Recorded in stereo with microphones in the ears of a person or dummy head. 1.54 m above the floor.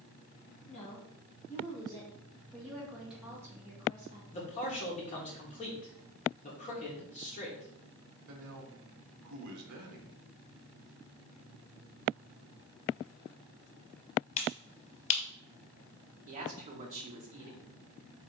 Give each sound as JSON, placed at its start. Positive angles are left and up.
{"t": 0.7, "sound": "a woman speaking", "side_deg": 45, "distance_m": 2.0}
{"t": 4.3, "sound": "a man speaking", "side_deg": 35, "distance_m": 1.6}
{"t": 8.3, "sound": "a man speaking", "side_deg": -65, "distance_m": 1.1}
{"t": 14.4, "sound": "a finger snap", "side_deg": 35, "distance_m": 0.8}
{"t": 16.3, "sound": "a man speaking", "side_deg": -45, "distance_m": 1.2}